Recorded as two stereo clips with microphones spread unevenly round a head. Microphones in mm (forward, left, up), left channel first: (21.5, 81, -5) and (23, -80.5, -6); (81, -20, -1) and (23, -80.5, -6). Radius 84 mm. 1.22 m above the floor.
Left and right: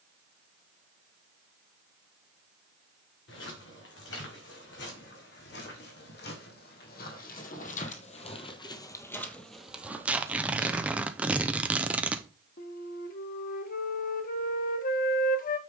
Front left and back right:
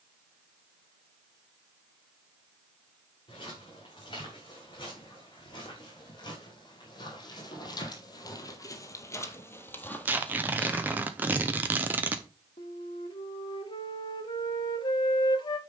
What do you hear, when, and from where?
3.3 s footsteps: 100° left, 5 m; by 11.0 s 35° right, 2 m
10.1 s tearing paper: 165° right, 0.6 m
12.6 s a flute: 65° left, 0.9 m